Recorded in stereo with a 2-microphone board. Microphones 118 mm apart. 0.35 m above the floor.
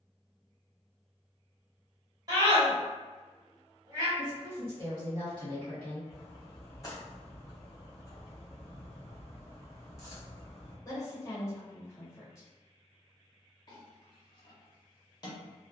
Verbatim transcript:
His presence there was enough to make her angry. Let us sit down and talk in comfort.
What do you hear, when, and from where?
2.3 s a scream: 30° right (ahead or behind), 1.8 m
4.2 s a woman speaking: 40° right (ahead or behind), 1.6 m
6.1 s a splash: 30° left (ahead or behind), 1.0 m
10.8 s a woman speaking: 30° left (ahead or behind), 1.0 m
13.7 s a clink: 35° left (ahead or behind), 0.7 m